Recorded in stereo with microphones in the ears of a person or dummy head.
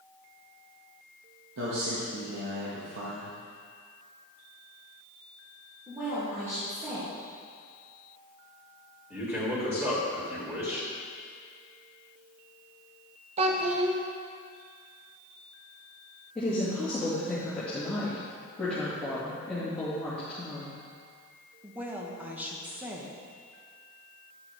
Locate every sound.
1.6 s a man speaking: 80° right, 2.0 m
5.9 s a woman speaking: 15° right (ahead or behind), 2.5 m
9.1 s a man speaking: 10° right (ahead or behind), 3 m
13.4 s a child speaking: 35° right (ahead or behind), 0.8 m
16.4 s a woman speaking: 5° left (ahead or behind), 2.5 m
21.6 s a woman speaking: 10° right (ahead or behind), 1.4 m